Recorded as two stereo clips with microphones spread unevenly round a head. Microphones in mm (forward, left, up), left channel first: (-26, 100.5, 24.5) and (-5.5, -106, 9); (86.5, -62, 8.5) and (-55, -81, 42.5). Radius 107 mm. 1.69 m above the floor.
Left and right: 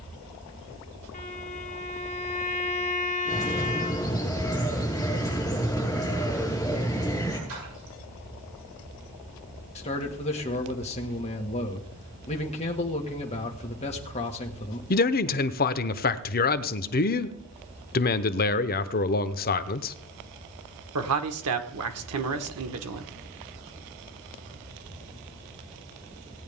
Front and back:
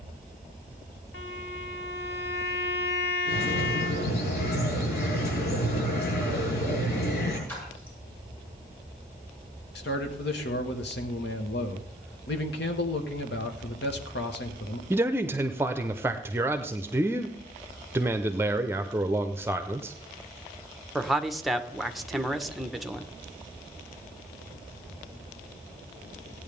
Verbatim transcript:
Started for the shore with a single-man load, leaving Campbell looking about for the best crossing for them. You don't intend fighting the fact of your absence, do you? Demanded Larry after a long silence. Farhadi's step waxed timorous and vigilant.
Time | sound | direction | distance
1.1 | a violin | 45° left | 3 m
3.3 | a bird | 20° left | 6.5 m
7.5 | a splash | 70° right | 7 m
9.8 | a man speaking | 35° left | 1.6 m
14.9 | a man speaking | 125° left | 0.7 m
20.9 | a man speaking | 90° right | 1.2 m